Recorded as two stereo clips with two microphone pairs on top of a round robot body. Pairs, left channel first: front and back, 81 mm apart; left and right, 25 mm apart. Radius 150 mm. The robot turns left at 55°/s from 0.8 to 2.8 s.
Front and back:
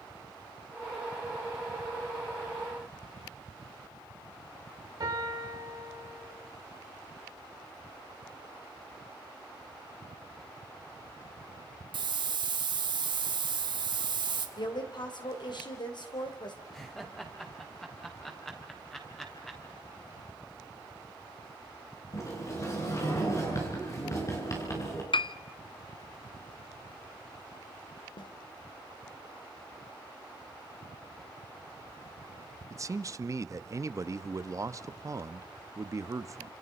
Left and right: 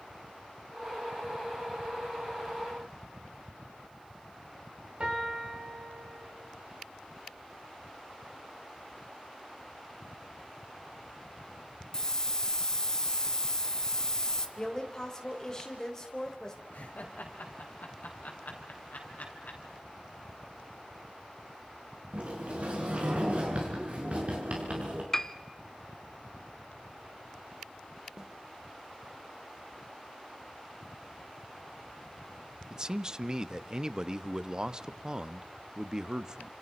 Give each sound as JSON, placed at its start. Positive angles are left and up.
{"t": 5.0, "sound": "a piano", "azimuth_deg": -140, "distance_m": 5.0}
{"t": 11.9, "sound": "a hiss", "azimuth_deg": 150, "distance_m": 1.9}
{"t": 14.6, "sound": "a woman speaking", "azimuth_deg": 20, "distance_m": 4.0}
{"t": 16.7, "sound": "laughter", "azimuth_deg": 85, "distance_m": 4.5}
{"t": 22.1, "sound": "a sliding door", "azimuth_deg": -55, "distance_m": 5.5}
{"t": 25.1, "sound": "a piano", "azimuth_deg": 15, "distance_m": 0.7}
{"t": 28.2, "sound": "a snare drum", "azimuth_deg": -25, "distance_m": 2.5}
{"t": 32.7, "sound": "a man speaking", "azimuth_deg": -140, "distance_m": 1.1}